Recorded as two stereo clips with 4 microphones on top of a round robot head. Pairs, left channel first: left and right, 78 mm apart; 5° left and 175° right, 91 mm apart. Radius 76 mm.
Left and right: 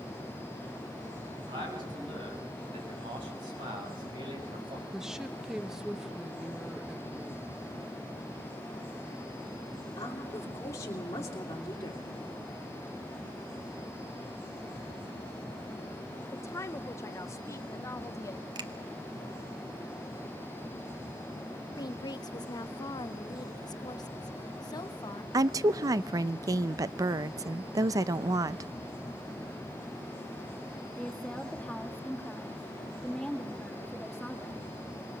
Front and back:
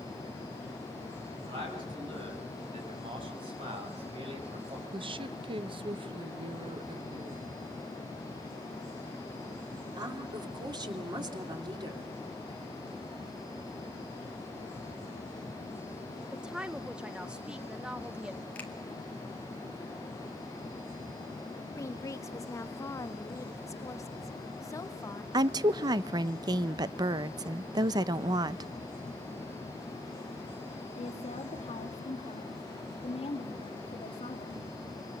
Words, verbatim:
The ship came swiftly. Ah, of course you must have a leader. The time of which I now speak, the novelty of Queen Breeks was now far in the lead of his forces. So far, I'm too high for any game but birds, and those I don't want. They assailed the palace in clouds, demanding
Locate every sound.
1.5 s a man speaking: 130° right, 8 m
4.9 s a woman speaking: 175° right, 1.2 m
10.0 s a woman speaking: 145° left, 3 m
16.2 s a woman speaking: 110° left, 0.6 m
18.6 s a finger snap: 70° right, 1.9 m
21.8 s a woman speaking: 60° left, 1.2 m
25.3 s a woman speaking: 135° right, 0.6 m
30.9 s a woman speaking: straight ahead, 1.7 m